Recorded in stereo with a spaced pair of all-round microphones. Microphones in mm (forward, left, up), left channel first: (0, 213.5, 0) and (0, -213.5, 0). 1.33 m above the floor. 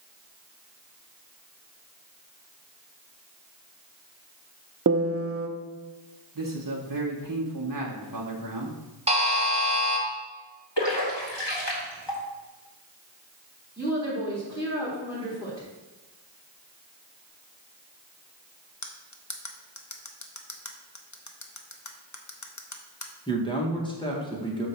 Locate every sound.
4.9 s a piano: 35° right (ahead or behind), 0.5 m
6.3 s a man speaking: 50° right (ahead or behind), 1.0 m
9.1 s a buzzer: 15° right (ahead or behind), 1.5 m
10.8 s a splash: 70° left (ahead or behind), 2 m
13.8 s a woman speaking: 5° right (ahead or behind), 2.5 m
18.8 s cutlery clinking: 40° left (ahead or behind), 0.8 m
23.3 s a man speaking: 10° left (ahead or behind), 1.8 m